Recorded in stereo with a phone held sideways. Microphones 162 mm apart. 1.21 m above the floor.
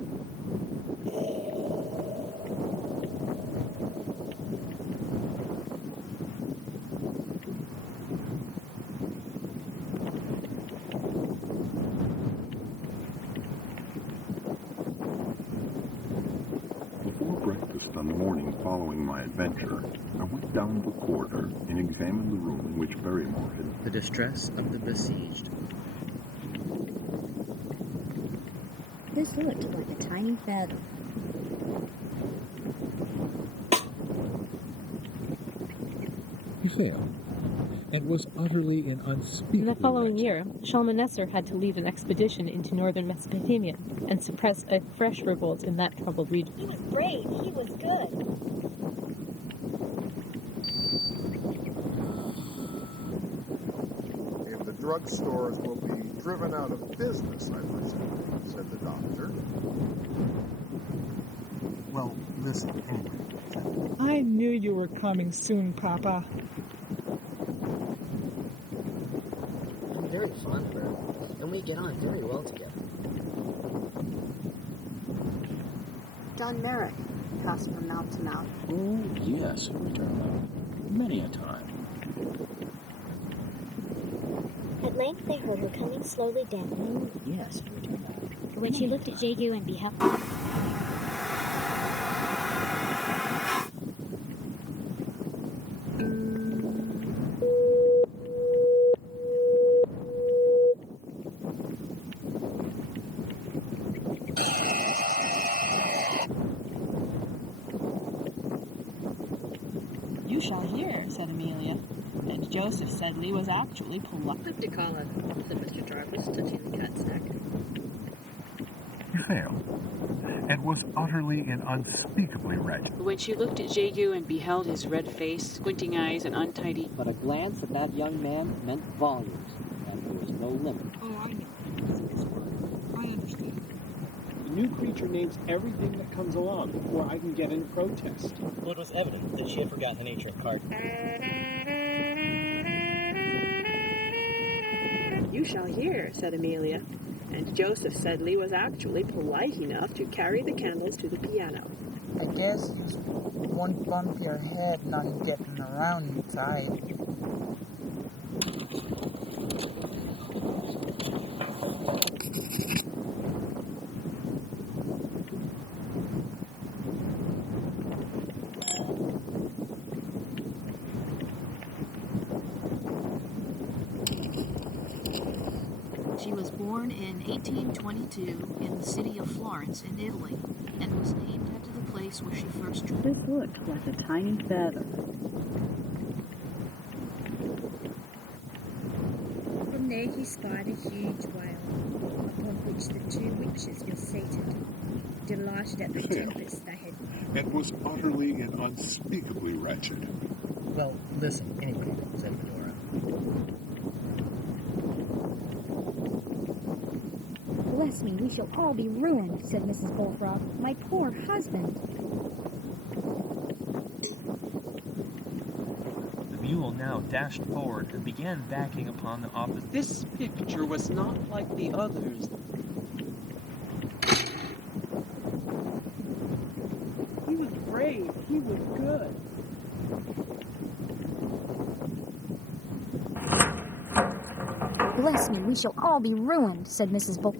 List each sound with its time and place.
1.1 s an explosion: 40° right (ahead or behind)
17.0 s a man speaking: 10° right (ahead or behind)
23.9 s a man speaking: 75° right (ahead or behind)
29.1 s a woman speaking: 55° right (ahead or behind)
33.7 s a snare drum: 40° right (ahead or behind)
36.6 s a man speaking: 35° left (ahead or behind)
39.6 s a woman speaking: 45° left (ahead or behind)
46.6 s a woman speaking: 45° left (ahead or behind)
50.6 s a sliding door: 30° left (ahead or behind)
54.5 s a man speaking: 20° right (ahead or behind)
61.9 s a man speaking: 20° left (ahead or behind)
64.0 s a woman speaking: 45° right (ahead or behind)
69.9 s a man speaking: 30° left (ahead or behind)
76.4 s a woman speaking: 25° left (ahead or behind)
78.7 s a man speaking: 35° left (ahead or behind)
84.8 s a woman speaking: 45° right (ahead or behind)
86.8 s a man speaking: 45° right (ahead or behind)
88.6 s a woman speaking: 45° left (ahead or behind)
90.0 s a toilet flushing: centre (ahead or behind)
96.0 s a guitar: 70° right (ahead or behind)
97.4 s an alarm: 35° left (ahead or behind)
104.4 s sawing: 70° right (ahead or behind)
110.3 s a woman speaking: 40° right (ahead or behind)
114.4 s a woman speaking: 80° right
119.1 s a man speaking: 10° left (ahead or behind)
123.0 s a woman speaking: 5° right (ahead or behind)
127.0 s a man speaking: 40° left (ahead or behind)
131.0 s a woman speaking: 40° right (ahead or behind)
134.4 s a man speaking: 50° left (ahead or behind)
138.7 s a man speaking: 45° right (ahead or behind)
140.7 s a trumpet: 75° right (ahead or behind)
145.3 s a woman speaking: 75° right (ahead or behind)
152.2 s a woman speaking: 25° left (ahead or behind)
158.4 s tapping: 35° right (ahead or behind)
162.2 s writing: 65° right (ahead or behind)
168.6 s a clink: 40° left (ahead or behind)
174.1 s tapping: 55° left (ahead or behind)
176.2 s a woman speaking: centre (ahead or behind)
183.0 s a woman speaking: 10° left (ahead or behind)
189.7 s a woman speaking: 75° right (ahead or behind)
195.9 s a man speaking: 55° left (ahead or behind)
200.7 s a man speaking: 90° right
207.7 s a woman speaking: 60° right (ahead or behind)
214.0 s a cowbell: 50° right (ahead or behind)
216.3 s a man speaking: 5° left (ahead or behind)
219.7 s a woman speaking: 5° left (ahead or behind)
224.0 s a door slam: 80° right
227.3 s a woman speaking: 85° left
233.2 s a cupboard door: 10° right (ahead or behind)
235.0 s a woman speaking: 20° left (ahead or behind)